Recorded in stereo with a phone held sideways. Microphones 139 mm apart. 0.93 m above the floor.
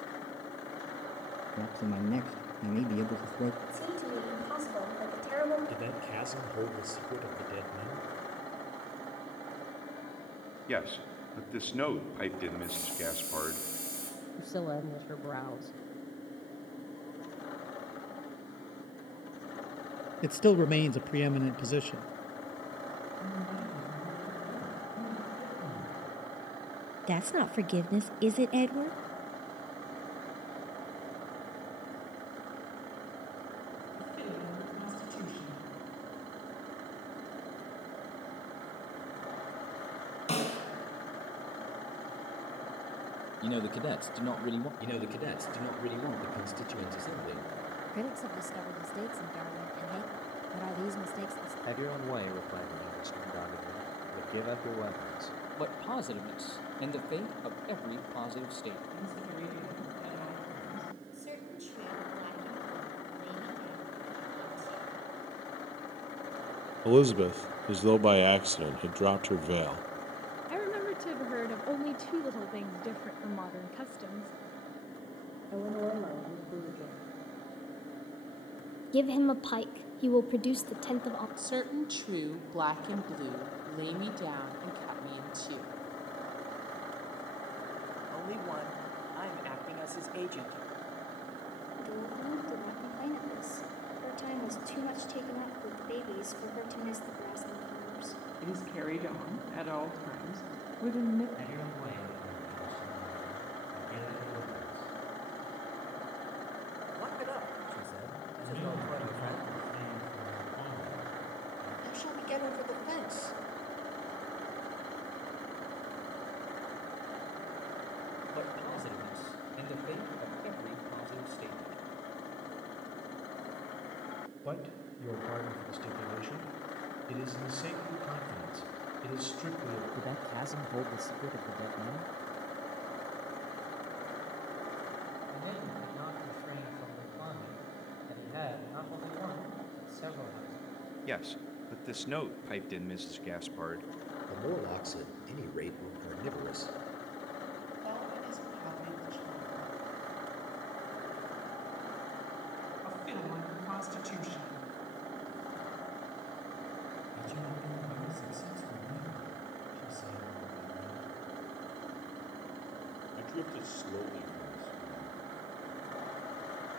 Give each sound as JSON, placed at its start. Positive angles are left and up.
{"t": 1.6, "sound": "a man speaking", "side_deg": 45, "distance_m": 1.5}
{"t": 3.6, "sound": "a woman speaking", "side_deg": -15, "distance_m": 5.5}
{"t": 5.7, "sound": "a man speaking", "side_deg": -70, "distance_m": 2.5}
{"t": 10.7, "sound": "a man speaking", "side_deg": 10, "distance_m": 1.8}
{"t": 12.6, "sound": "a hiss", "side_deg": -80, "distance_m": 7.5}
{"t": 14.4, "sound": "a woman speaking", "side_deg": 25, "distance_m": 0.9}
{"t": 20.2, "sound": "a man speaking", "side_deg": 65, "distance_m": 0.5}
{"t": 23.2, "sound": "a man speaking", "side_deg": 35, "distance_m": 6.0}
{"t": 27.1, "sound": "a woman speaking", "side_deg": -60, "distance_m": 0.6}
{"t": 34.0, "sound": "a woman speaking", "side_deg": 65, "distance_m": 10.0}
{"t": 40.3, "sound": "a snare drum", "side_deg": 50, "distance_m": 5.0}
{"t": 43.4, "sound": "a man speaking", "side_deg": 35, "distance_m": 1.0}
{"t": 44.8, "sound": "a man speaking", "side_deg": 80, "distance_m": 3.0}
{"t": 47.9, "sound": "a woman speaking", "side_deg": 0, "distance_m": 0.8}
{"t": 51.6, "sound": "a man speaking", "side_deg": 25, "distance_m": 1.1}
{"t": 55.6, "sound": "a man speaking", "side_deg": 35, "distance_m": 1.5}
{"t": 58.9, "sound": "a woman speaking", "side_deg": 50, "distance_m": 9.0}
{"t": 61.1, "sound": "a woman speaking", "side_deg": -50, "distance_m": 6.0}
{"t": 66.8, "sound": "a man speaking", "side_deg": -45, "distance_m": 0.6}
{"t": 70.5, "sound": "a woman speaking", "side_deg": 5, "distance_m": 0.6}
{"t": 75.5, "sound": "a woman speaking", "side_deg": -20, "distance_m": 2.5}
{"t": 78.9, "sound": "a woman speaking", "side_deg": 40, "distance_m": 1.1}
{"t": 81.4, "sound": "a woman speaking", "side_deg": -30, "distance_m": 1.8}
{"t": 88.1, "sound": "a man speaking", "side_deg": -15, "distance_m": 1.9}
{"t": 91.8, "sound": "a woman speaking", "side_deg": 60, "distance_m": 3.5}
{"t": 98.4, "sound": "a woman speaking", "side_deg": 0, "distance_m": 2.0}
{"t": 101.4, "sound": "a man speaking", "side_deg": 10, "distance_m": 7.5}
{"t": 107.0, "sound": "a man speaking", "side_deg": -15, "distance_m": 4.0}
{"t": 108.4, "sound": "a man speaking", "side_deg": 65, "distance_m": 9.0}
{"t": 111.8, "sound": "a woman speaking", "side_deg": 65, "distance_m": 2.5}
{"t": 118.3, "sound": "a man speaking", "side_deg": 55, "distance_m": 5.0}
{"t": 124.5, "sound": "a man speaking", "side_deg": -10, "distance_m": 4.0}
{"t": 129.9, "sound": "a man speaking", "side_deg": -25, "distance_m": 0.6}
{"t": 135.3, "sound": "a man speaking", "side_deg": -20, "distance_m": 5.5}
{"t": 141.1, "sound": "a man speaking", "side_deg": 0, "distance_m": 0.9}
{"t": 144.3, "sound": "a man speaking", "side_deg": 80, "distance_m": 3.0}
{"t": 147.8, "sound": "a woman speaking", "side_deg": -65, "distance_m": 4.5}
{"t": 152.8, "sound": "a woman speaking", "side_deg": 0, "distance_m": 8.0}
{"t": 157.2, "sound": "a man speaking", "side_deg": -60, "distance_m": 6.5}
{"t": 163.2, "sound": "a man speaking", "side_deg": 65, "distance_m": 3.0}